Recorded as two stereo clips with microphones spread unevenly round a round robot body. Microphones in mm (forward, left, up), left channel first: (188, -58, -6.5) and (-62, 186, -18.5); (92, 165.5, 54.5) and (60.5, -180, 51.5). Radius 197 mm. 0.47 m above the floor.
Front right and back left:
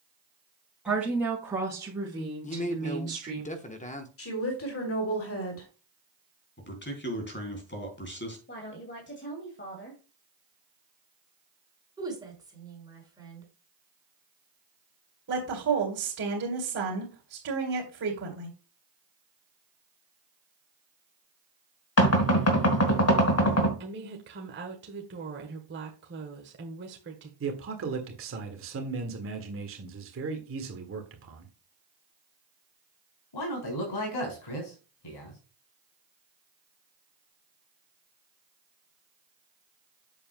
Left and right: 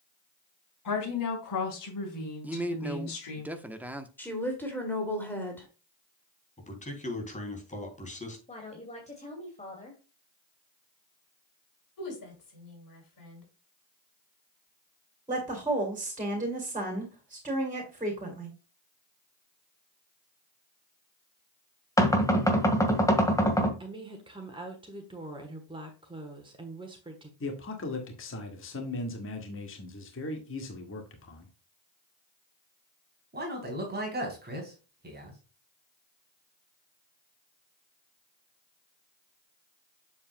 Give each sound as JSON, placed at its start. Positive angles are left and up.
{"t": 0.8, "sound": "a woman speaking", "azimuth_deg": 50, "distance_m": 4.5}
{"t": 2.4, "sound": "a man speaking", "azimuth_deg": -20, "distance_m": 1.0}
{"t": 4.2, "sound": "a woman speaking", "azimuth_deg": 0, "distance_m": 2.5}
{"t": 6.6, "sound": "a man speaking", "azimuth_deg": 15, "distance_m": 3.5}
{"t": 8.5, "sound": "a woman speaking", "azimuth_deg": 15, "distance_m": 2.5}
{"t": 12.0, "sound": "a woman speaking", "azimuth_deg": 60, "distance_m": 5.0}
{"t": 15.3, "sound": "a woman speaking", "azimuth_deg": -175, "distance_m": 2.5}
{"t": 22.0, "sound": "knocking", "azimuth_deg": 5, "distance_m": 2.0}
{"t": 23.8, "sound": "a woman speaking", "azimuth_deg": -170, "distance_m": 1.3}
{"t": 27.4, "sound": "a man speaking", "azimuth_deg": 115, "distance_m": 1.6}
{"t": 33.3, "sound": "a man speaking", "azimuth_deg": -35, "distance_m": 4.0}